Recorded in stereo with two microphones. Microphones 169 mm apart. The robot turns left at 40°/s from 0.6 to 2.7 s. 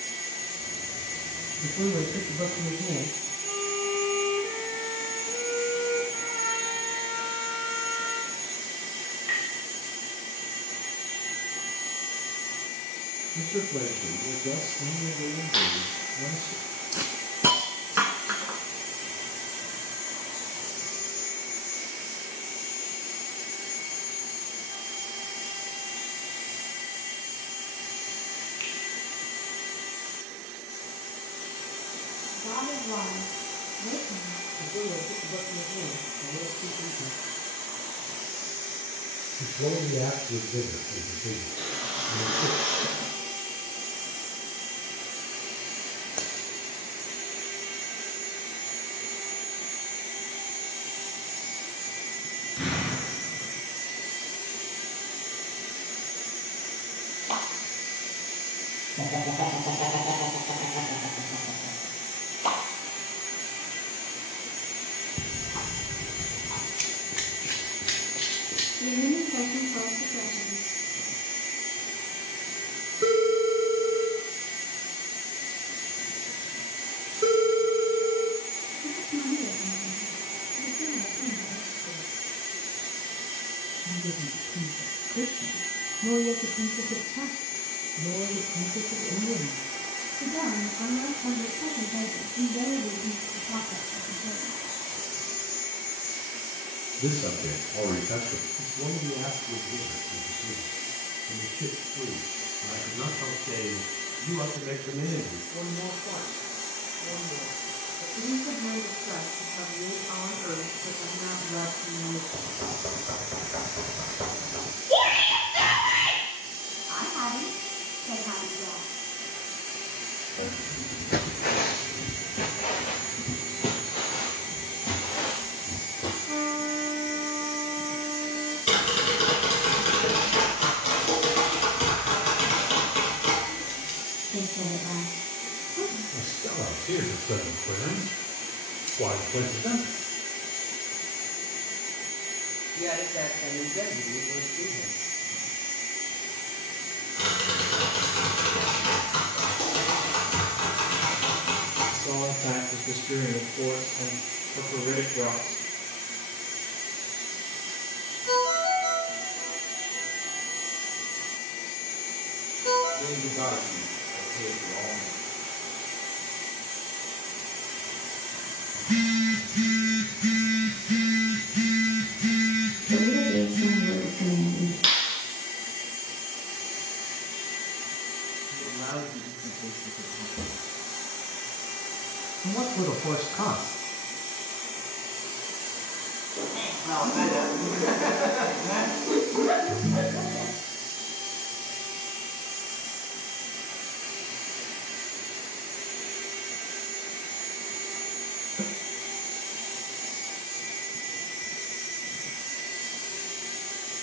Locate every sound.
1.6 s a man speaking: 5° left, 1.9 m; by 3.3 s 40° right, 1.9 m
3.4 s a violin: 10° left (ahead or behind), 0.9 m
6.1 s a trumpet: 80° right, 1.3 m
9.3 s tapping: 30° right (ahead or behind), 2.0 m
13.3 s a man speaking: 10° left (ahead or behind), 1.5 m
15.5 s a clap: 35° left (ahead or behind), 1.6 m
16.9 s a hiss: 15° right (ahead or behind), 0.7 m
28.6 s a finger snap: 25° left (ahead or behind), 0.9 m
32.4 s a woman speaking: 25° left (ahead or behind), 1.6 m
34.6 s a man speaking: 50° left (ahead or behind), 2 m
39.4 s a man speaking: 60° left (ahead or behind), 2.5 m
41.5 s a whoosh: 10° right (ahead or behind), 1.5 m
46.2 s a dropped coin: 10° left (ahead or behind), 0.6 m
52.6 s an explosion: centre (ahead or behind), 1.1 m
57.3 s a clap: 45° right (ahead or behind), 2 m
59.0 s laughter: 40° left (ahead or behind), 2.5 m
62.5 s a clap: 60° left (ahead or behind), 2.5 m
65.2 s ticking: 30° left (ahead or behind), 0.8 m
66.8 s running footsteps: 55° right (ahead or behind), 0.6 m; by 68.7 s 45° left (ahead or behind), 2 m
68.8 s a woman speaking: 30° left (ahead or behind), 1.6 m
73.0 s a phone ringing: 25° right (ahead or behind), 1.0 m
78.8 s a woman speaking: 30° left (ahead or behind), 1.9 m
83.8 s a woman speaking: 15° right (ahead or behind), 1.1 m
90.2 s a woman speaking: 20° right (ahead or behind), 2.5 m
97.0 s a man speaking: 40° left (ahead or behind), 2 m
98.6 s a man speaking: 10° right (ahead or behind), 1.0 m
105.5 s a woman speaking: 60° left (ahead or behind), 2 m
108.2 s a woman speaking: 20° right (ahead or behind), 1.7 m
112.3 s knocking: 25° right (ahead or behind), 1.8 m
114.9 s a shout: 50° left (ahead or behind), 2.5 m
116.9 s a woman speaking: 15° right (ahead or behind), 1.6 m
120.4 s footsteps: 50° left (ahead or behind), 0.7 m; by 126.2 s 25° left (ahead or behind), 3 m
126.3 s a trumpet: 40° right (ahead or behind), 0.9 m
128.7 s tapping: 45° left (ahead or behind), 1.7 m
134.3 s a woman speaking: 10° right (ahead or behind), 2 m
136.1 s a man speaking: 55° left (ahead or behind), 3 m
138.9 s cutlery clinking: 10° left (ahead or behind), 0.9 m
142.8 s a man speaking: 60° left (ahead or behind), 2.5 m
147.2 s tapping: 35° left (ahead or behind), 2 m
151.9 s a man speaking: 50° left (ahead or behind), 2 m
158.3 s a ringtone: 35° left (ahead or behind), 1.9 m
163.0 s a man speaking: 45° left (ahead or behind), 3 m
168.8 s a phone buzzing: 50° right (ahead or behind), 1.1 m
172.9 s a woman speaking: 60° left (ahead or behind), 3 m
174.8 s a clap: 35° right (ahead or behind), 1.5 m
178.5 s a man speaking: 25° right (ahead or behind), 1.2 m
180.4 s a drawer: 15° right (ahead or behind), 2.0 m
182.4 s a man speaking: 20° left (ahead or behind), 1.1 m
186.4 s laughter: centre (ahead or behind), 1.2 m
189.7 s a ringtone: 35° right (ahead or behind), 0.5 m
198.6 s a snare drum: 30° right (ahead or behind), 1.0 m